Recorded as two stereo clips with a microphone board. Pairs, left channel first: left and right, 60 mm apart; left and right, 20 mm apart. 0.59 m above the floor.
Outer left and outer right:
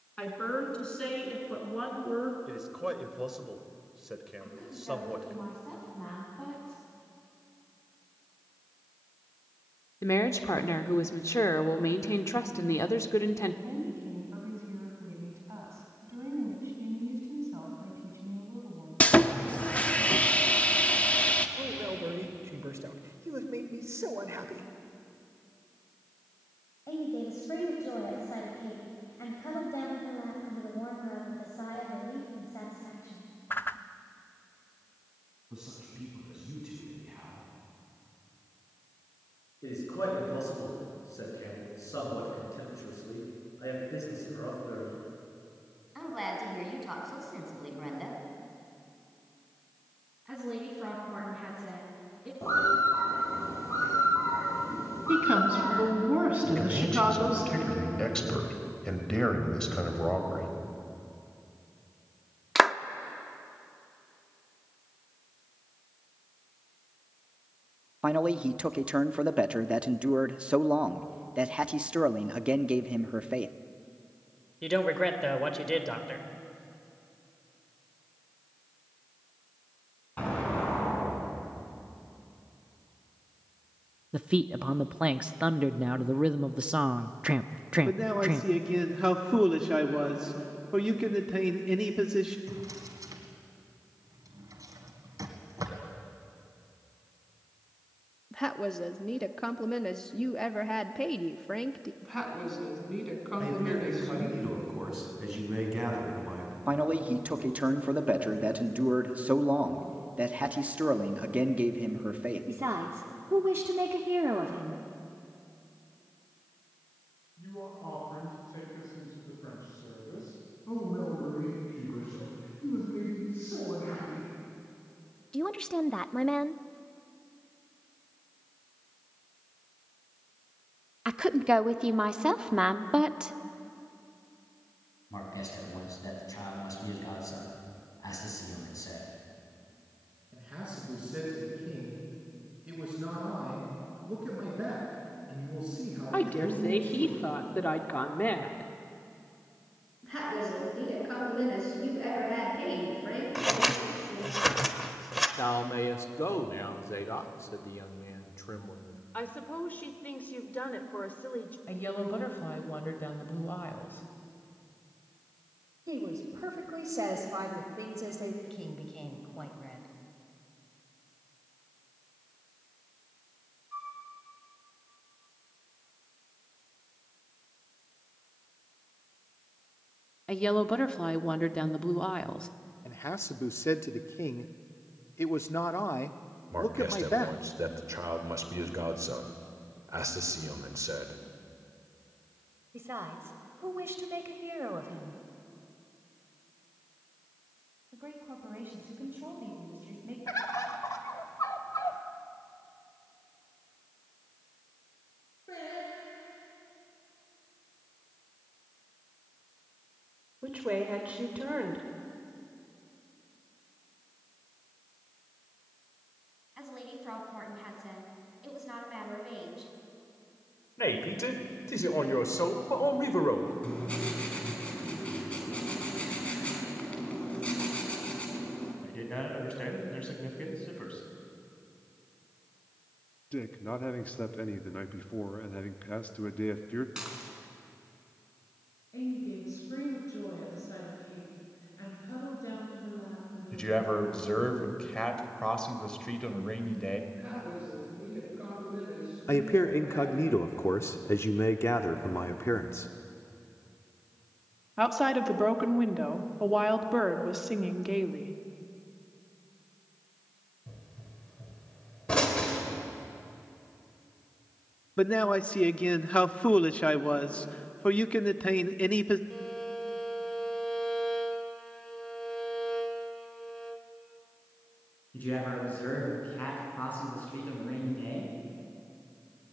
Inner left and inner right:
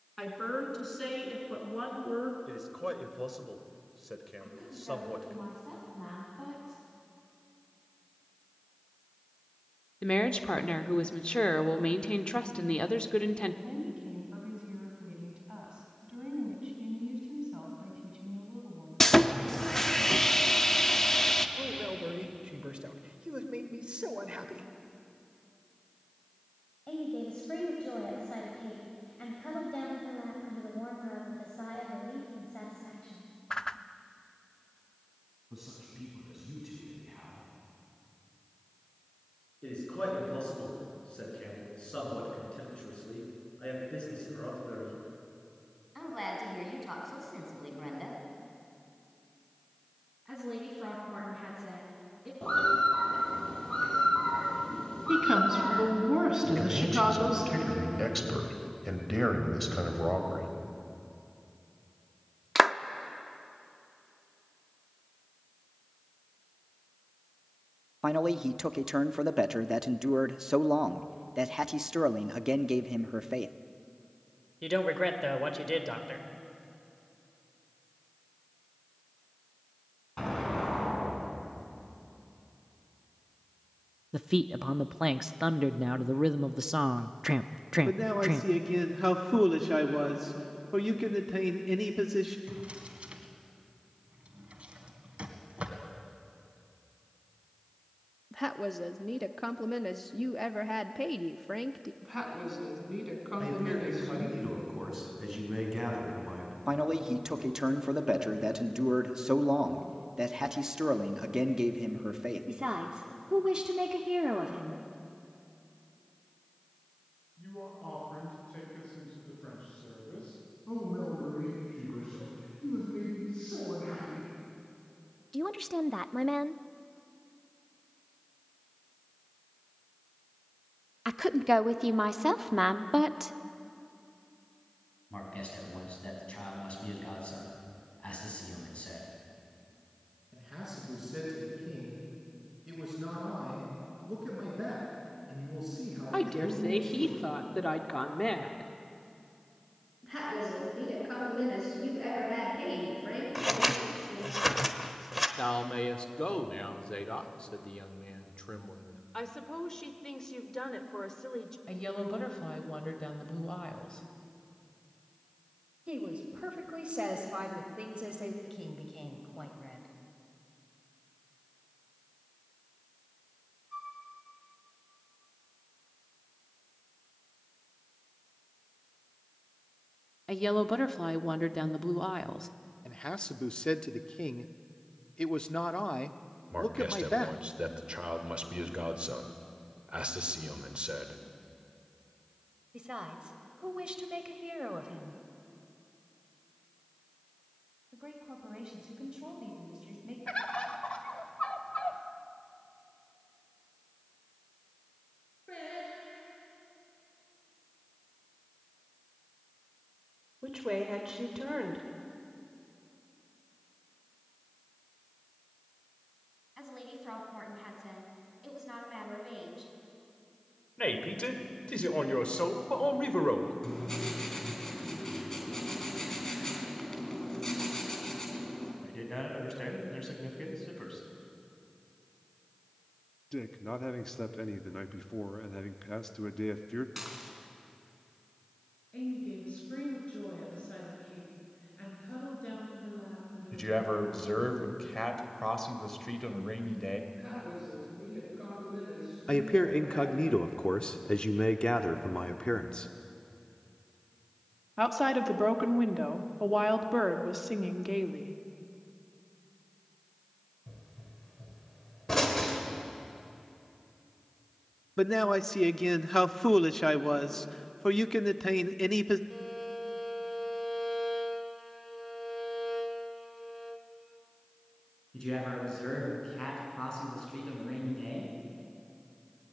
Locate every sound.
0.2 s a woman speaking: 20° left (ahead or behind), 5 m; by 2.4 s 5° left (ahead or behind), 6 m
2.5 s a man speaking: 5° right (ahead or behind), 1.9 m
4.4 s a woman speaking: 15° left (ahead or behind), 5.5 m
10.0 s a woman speaking: 60° left (ahead or behind), 1.2 m
13.6 s a woman speaking: 55° right (ahead or behind), 4 m
19.0 s sawing: 25° left (ahead or behind), 1.0 m
21.6 s a man speaking: 55° right (ahead or behind), 2.5 m
26.9 s a woman speaking: 60° left (ahead or behind), 3.5 m
33.5 s a whoosh: 40° left (ahead or behind), 0.7 m
35.5 s a man speaking: 10° right (ahead or behind), 5 m
39.6 s a man speaking: 65° left (ahead or behind), 8.5 m
46.0 s a woman speaking: centre (ahead or behind), 5 m
50.2 s a woman speaking: 10° right (ahead or behind), 6.5 m
52.4 s a bird: 55° left (ahead or behind), 4 m
55.1 s a woman speaking: 25° right (ahead or behind), 4.5 m
56.4 s a man speaking: 10° left (ahead or behind), 3 m
62.5 s a clap: centre (ahead or behind), 0.7 m
68.0 s a man speaking: 20° right (ahead or behind), 0.7 m
74.6 s a man speaking: 5° left (ahead or behind), 2 m
80.2 s an explosion: 25° left (ahead or behind), 6.5 m
84.1 s a man speaking: 20° right (ahead or behind), 0.5 m
87.8 s a man speaking: 10° right (ahead or behind), 1.2 m
92.5 s a drawer: 85° right, 2.5 m
98.3 s a woman speaking: 10° left (ahead or behind), 0.7 m
102.0 s a woman speaking: 5° left (ahead or behind), 4.5 m
103.4 s a man speaking: 10° right (ahead or behind), 6 m
106.7 s a man speaking: 25° right (ahead or behind), 1.3 m
112.5 s a woman speaking: 45° right (ahead or behind), 1.5 m
117.4 s a man speaking: 80° left, 9.5 m
120.7 s a man speaking: 40° left (ahead or behind), 6.5 m
125.3 s a woman speaking: 15° left (ahead or behind), 0.6 m
131.1 s a woman speaking: 15° right (ahead or behind), 0.8 m
135.1 s a man speaking: 80° left, 5 m
140.3 s a man speaking: 20° right (ahead or behind), 7.5 m
146.1 s a woman speaking: 30° left (ahead or behind), 1.2 m
150.0 s a woman speaking: 10° left (ahead or behind), 8 m
153.3 s scissors: centre (ahead or behind), 1.3 m
155.4 s a man speaking: 55° left (ahead or behind), 1.9 m
159.1 s a woman speaking: 30° left (ahead or behind), 1.9 m
161.7 s a woman speaking: 40° left (ahead or behind), 2.5 m
165.9 s a woman speaking: 65° right (ahead or behind), 2.5 m
168.4 s a woman speaking: 10° left (ahead or behind), 3.5 m
173.7 s a flute: 30° right (ahead or behind), 4.5 m
180.3 s a woman speaking: 15° left (ahead or behind), 0.9 m
182.8 s a man speaking: 50° left (ahead or behind), 0.9 m
186.5 s a man speaking: 65° right (ahead or behind), 2 m
192.7 s a woman speaking: 45° right (ahead or behind), 2.5 m
197.9 s a woman speaking: 35° right (ahead or behind), 4 m
200.3 s a bird: 70° left (ahead or behind), 1.6 m
205.5 s singing: 85° left, 6 m
210.4 s a woman speaking: 25° right (ahead or behind), 1.9 m
216.6 s a woman speaking: 5° right (ahead or behind), 5 m
220.8 s a man speaking: 65° left (ahead or behind), 2.5 m
223.6 s writing: 20° left (ahead or behind), 3.5 m
228.8 s a man speaking: 20° left (ahead or behind), 4.5 m
233.3 s a man speaking: 25° left (ahead or behind), 0.9 m
237.0 s dishes clattering: 10° right (ahead or behind), 4 m
238.9 s a woman speaking: 70° left (ahead or behind), 9 m
243.5 s a man speaking: 15° left (ahead or behind), 2.5 m
247.1 s a woman speaking: 20° right (ahead or behind), 10 m
249.3 s a man speaking: 50° left (ahead or behind), 1.0 m
254.8 s a woman speaking: 5° right (ahead or behind), 1.2 m
260.7 s a pop: 15° left (ahead or behind), 3 m
265.0 s a man speaking: 20° left (ahead or behind), 0.8 m
269.3 s a violin: 5° left (ahead or behind), 1.7 m
275.1 s a man speaking: 30° left (ahead or behind), 7.5 m